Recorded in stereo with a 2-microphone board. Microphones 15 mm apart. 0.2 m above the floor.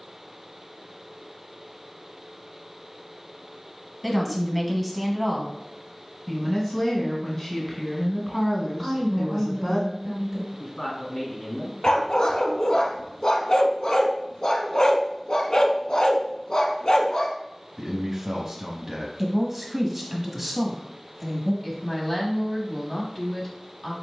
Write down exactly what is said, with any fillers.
They don't seem to make any stand at all. A few minutes later, when she appeared in the parlors, there was a buzz. Di fatto medium. The enemy fell stone dead. The walls screeched under the storm. If my landlord will not do it,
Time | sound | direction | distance
4.0 | a woman speaking | 5° right (ahead or behind) | 1.2 m
6.3 | a woman speaking | 15° left (ahead or behind) | 1.5 m
8.8 | a woman speaking | 40° right (ahead or behind) | 2.5 m
10.5 | a man speaking | 50° left (ahead or behind) | 2.5 m
11.8 | a dog barking | 55° left (ahead or behind) | 0.7 m
17.8 | a man speaking | 20° right (ahead or behind) | 1.0 m
19.2 | a woman speaking | 20° right (ahead or behind) | 1.0 m
21.6 | a woman speaking | 15° left (ahead or behind) | 1.2 m